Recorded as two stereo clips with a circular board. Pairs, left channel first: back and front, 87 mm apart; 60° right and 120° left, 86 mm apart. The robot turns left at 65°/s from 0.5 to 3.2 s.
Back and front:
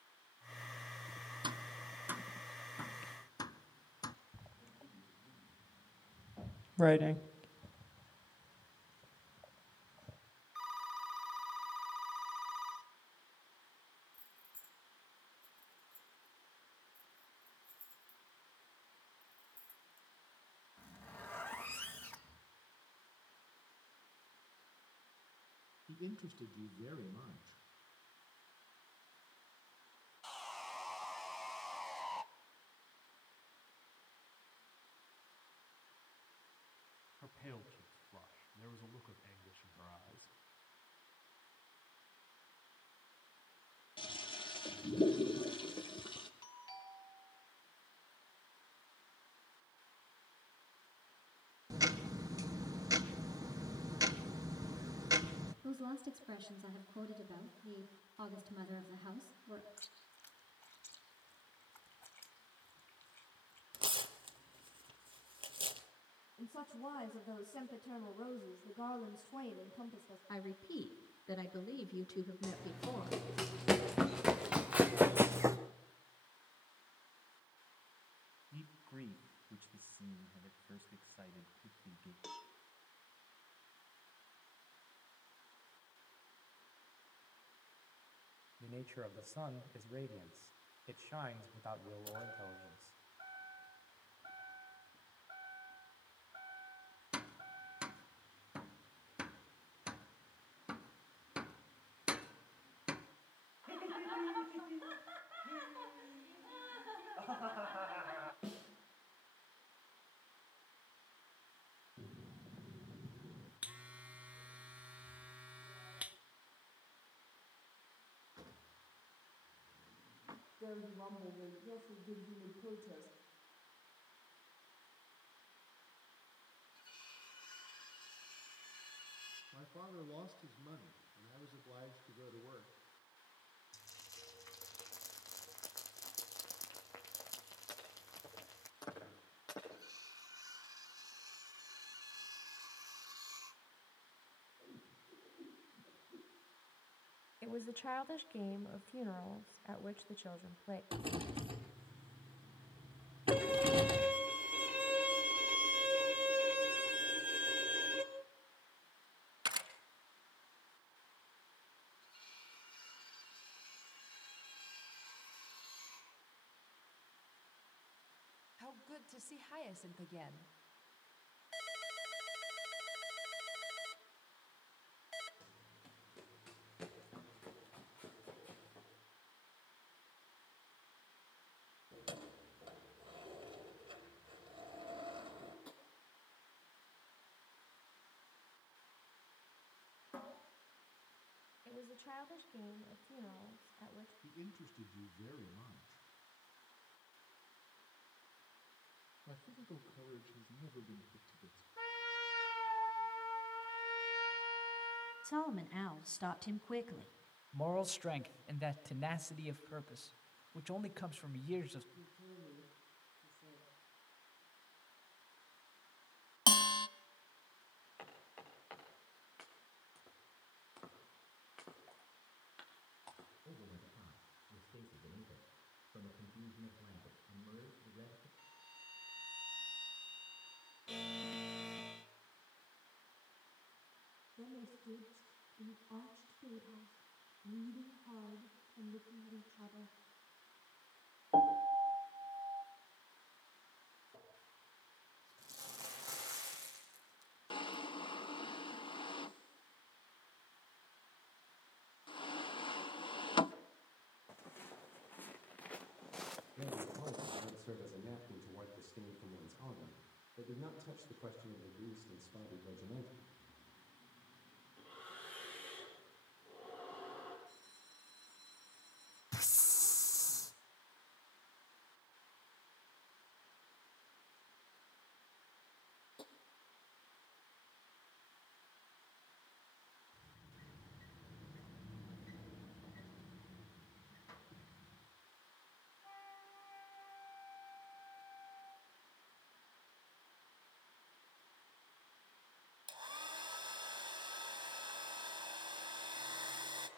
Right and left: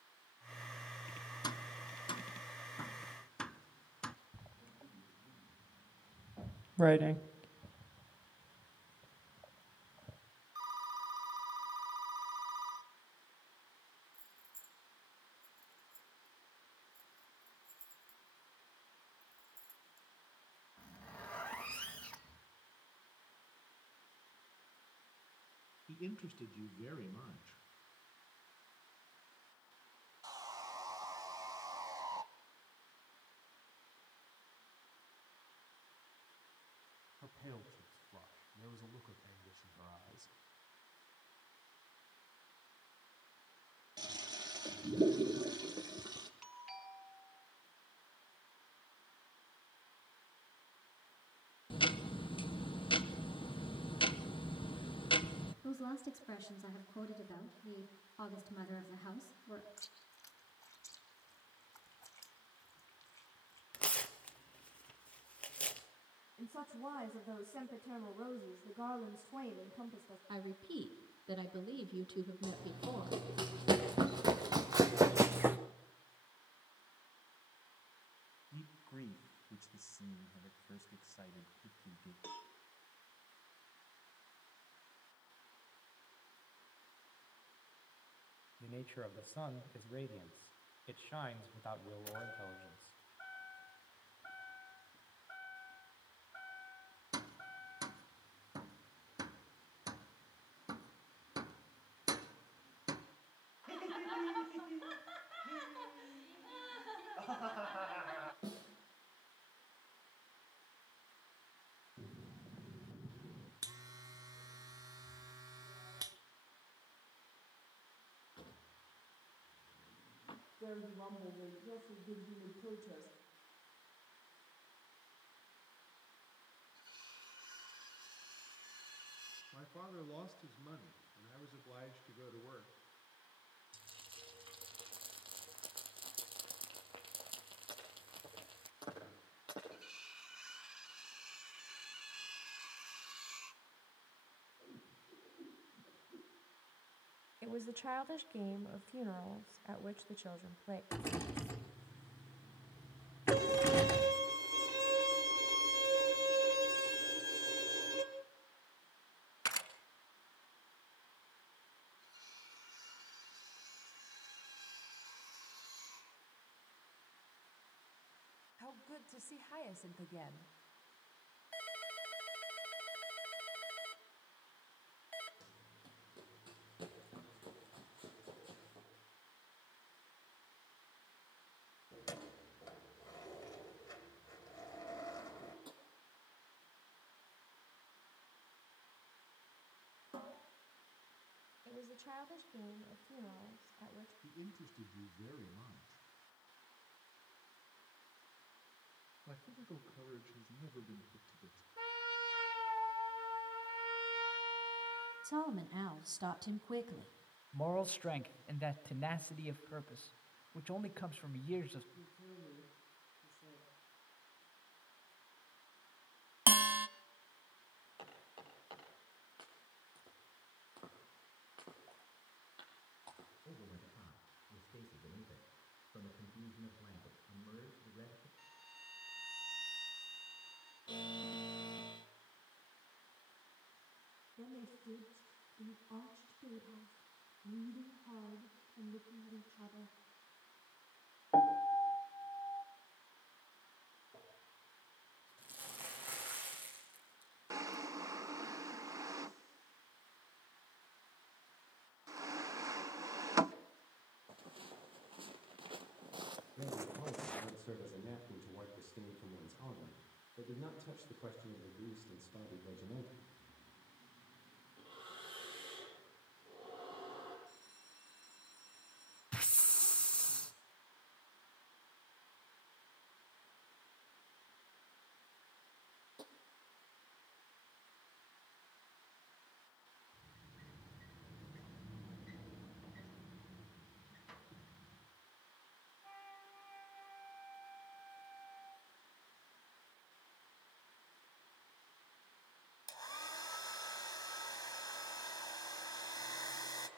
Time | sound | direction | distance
1.4 | tapping | 25° right | 0.9 m
4.3 | writing | 70° left | 0.9 m
10.6 | a phone ringing | 85° left | 1.2 m
14.1 | keys jangling | 75° left | 3 m
20.8 | a zipper | 125° right | 2 m
25.9 | a man speaking | 15° left | 2.5 m
30.2 | sawing | 95° left | 1.0 m
37.2 | a man speaking | 115° left | 1.9 m
44.0 | a toilet flushing | 160° left | 2.5 m
46.4 | a doorbell | 145° right | 6 m
51.7 | ticking | 45° right | 0.9 m
55.6 | a woman speaking | 10° right | 2.5 m
59.8 | chewing | 115° right | 2.5 m
63.7 | tearing paper | 15° left | 1.5 m
66.4 | a woman speaking | 175° left | 1.9 m
70.3 | a woman speaking | 140° left | 3 m
72.4 | running footsteps | 95° left | 5 m
78.5 | a man speaking | 50° right | 1.5 m
82.2 | a cowbell | 85° right | 1.4 m
88.6 | a man speaking | 10° right | 1.2 m
92.0 | a chime | 10° left | 4 m
97.1 | tapping | 80° left | 0.9 m
103.6 | laughter | 40° left | 1.2 m
108.4 | a snare drum | 80° left | 7 m
112.0 | breathing | 45° left | 3 m
113.6 | a buzzer | 75° left | 0.7 m
118.4 | a drawer | 40° right | 1.4 m
120.6 | a woman speaking | 65° left | 7.5 m
126.8 | cutlery clinking | 150° left | 7 m
129.5 | a man speaking | 25° left | 3 m
133.7 | frying | 130° left | 2 m
137.7 | chopping | 140° left | 9 m
139.7 | cutlery clinking | 40° left | 1.1 m
144.6 | a whoosh | 60° left | 9.5 m
147.4 | a woman speaking | 145° left | 1.0 m
150.9 | a rattle | 5° left | 4 m
153.3 | a violin | 75° left | 2.5 m
159.4 | a camera shutter | 20° right | 1.9 m
162.0 | cutlery clinking | 160° left | 6.5 m
168.6 | a woman speaking | 85° right | 1.3 m
171.5 | a ringtone | 90° right | 1.0 m
175.4 | running footsteps | 75° left | 3 m
181.9 | keys jangling | 10° right | 3 m
185.7 | tapping | 105° left | 3.5 m
190.1 | a cupboard door | 110° left | 3.5 m
191.7 | a woman speaking | 135° left | 1.6 m
194.2 | a man speaking | 145° left | 1.9 m
199.3 | a man speaking | 165° right | 3.5 m
201.8 | a trumpet | 140° left | 5 m
205.2 | a woman speaking | 105° left | 1.6 m
207.5 | a man speaking | 85° right | 0.9 m
211.9 | a woman speaking | 5° left | 6.5 m
216.5 | a bell | 175° right | 0.9 m
218.0 | hammering | 105° left | 9.5 m
219.4 | chopping | 90° left | 5 m
223.4 | a man speaking | 10° right | 3.5 m
228.4 | a violin | 150° right | 1.8 m
230.9 | a buzzer | 85° right | 1.3 m
234.4 | a woman speaking | 60° left | 3.5 m
241.3 | a piano | 5° left | 1.7 m
244.1 | crumpling | 50° left | 9.5 m
247.5 | a drawer | 170° left | 0.6 m
254.3 | footsteps | 115° left | 4 m
256.6 | a man speaking | 60° left | 8.5 m
263.2 | breathing | 105° left | 9 m
267.5 | a bell | 40° left | 7.5 m
269.3 | a hiss | 135° right | 1.1 m
276.2 | tapping | 160° left | 2.5 m
280.1 | a sliding door | 155° right | 2 m
286.0 | a flute | 140° right | 2.5 m
292.9 | a hair dryer | 15° right | 3 m